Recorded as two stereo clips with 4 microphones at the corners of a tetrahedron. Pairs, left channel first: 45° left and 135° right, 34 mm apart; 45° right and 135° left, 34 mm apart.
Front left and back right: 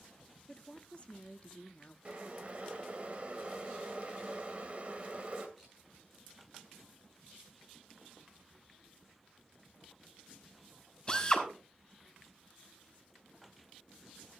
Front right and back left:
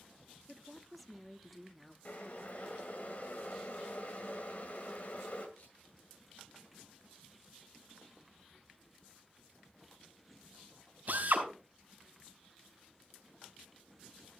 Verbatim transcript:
But what was Mary to do now?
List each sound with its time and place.
0.5 s a woman speaking: 40° left, 0.8 m
2.0 s boiling: 85° right, 1.8 m
5.6 s a camera shutter: 55° right, 7.5 m
11.1 s a drill: 105° left, 3 m